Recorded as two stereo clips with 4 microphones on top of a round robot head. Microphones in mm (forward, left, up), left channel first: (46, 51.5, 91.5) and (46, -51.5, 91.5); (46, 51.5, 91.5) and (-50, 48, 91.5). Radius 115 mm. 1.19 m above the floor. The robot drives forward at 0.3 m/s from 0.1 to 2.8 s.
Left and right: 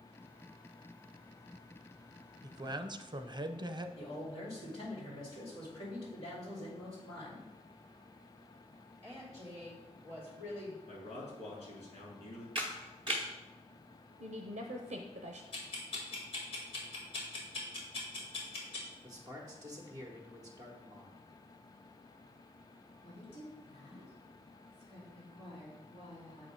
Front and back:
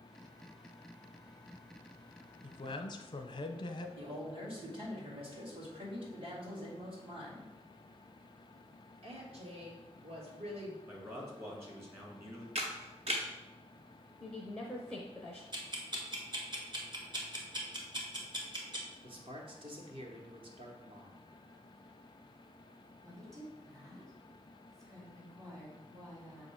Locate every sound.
2.4 s a man speaking: 35° right, 0.7 m; by 3.9 s 40° right, 0.6 m
4.0 s a man speaking: 150° left, 2.5 m
9.0 s a woman speaking: 160° left, 1.9 m
10.9 s a man speaking: 115° left, 2.5 m
12.6 s a camera shutter: 145° right, 0.6 m
14.2 s a woman speaking: 90° right, 0.6 m
15.5 s ticking: 140° left, 1.4 m
19.0 s a man speaking: 150° right, 1.1 m
23.0 s a woman speaking: 130° left, 3 m